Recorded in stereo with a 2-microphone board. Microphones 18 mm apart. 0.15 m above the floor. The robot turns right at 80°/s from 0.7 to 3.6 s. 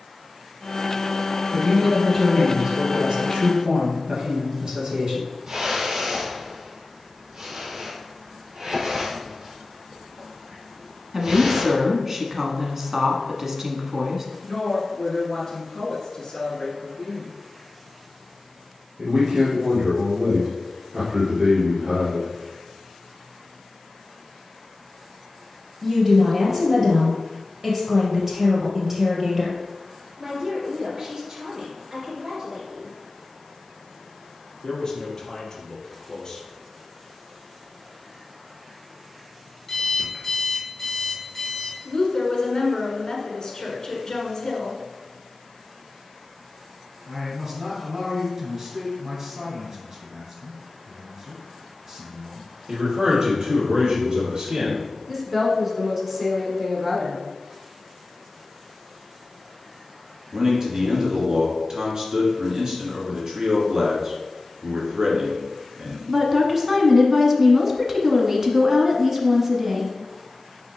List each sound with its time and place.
1.5 s a man speaking: 120° left, 2.5 m; by 5.3 s 70° right, 2.5 m
5.5 s a whoosh: 50° right (ahead or behind), 2.0 m
11.1 s a woman speaking: 20° right (ahead or behind), 1.1 m
14.4 s a woman speaking: 30° left (ahead or behind), 1.5 m
19.0 s a man speaking: 50° right (ahead or behind), 2.5 m
25.8 s a woman speaking: 10° right (ahead or behind), 2.5 m
30.2 s a woman speaking: 45° right (ahead or behind), 2.5 m
34.6 s a man speaking: 25° left (ahead or behind), 1.8 m
39.7 s an alarm clock: 15° left (ahead or behind), 2.5 m
41.9 s a woman speaking: 40° left (ahead or behind), 1.6 m
47.0 s a man speaking: 30° right (ahead or behind), 2.5 m
52.7 s a man speaking: 50° right (ahead or behind), 3 m
55.1 s a woman speaking: 5° right (ahead or behind), 1.4 m
60.3 s a man speaking: 45° right (ahead or behind), 2 m
66.1 s a woman speaking: 20° right (ahead or behind), 1.1 m